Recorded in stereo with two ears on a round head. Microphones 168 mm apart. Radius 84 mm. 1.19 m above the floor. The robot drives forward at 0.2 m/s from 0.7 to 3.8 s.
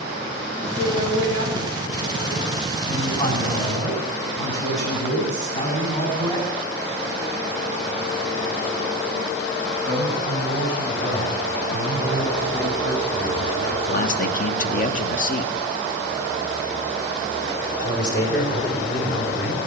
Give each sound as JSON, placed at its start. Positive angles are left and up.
{"t": 0.6, "sound": "a woman speaking", "side_deg": 70, "distance_m": 7.5}
{"t": 2.9, "sound": "a man speaking", "side_deg": 25, "distance_m": 8.0}
{"t": 9.8, "sound": "a man speaking", "side_deg": 75, "distance_m": 6.0}
{"t": 13.8, "sound": "a man speaking", "side_deg": 50, "distance_m": 1.2}
{"t": 17.8, "sound": "a man speaking", "side_deg": 60, "distance_m": 3.5}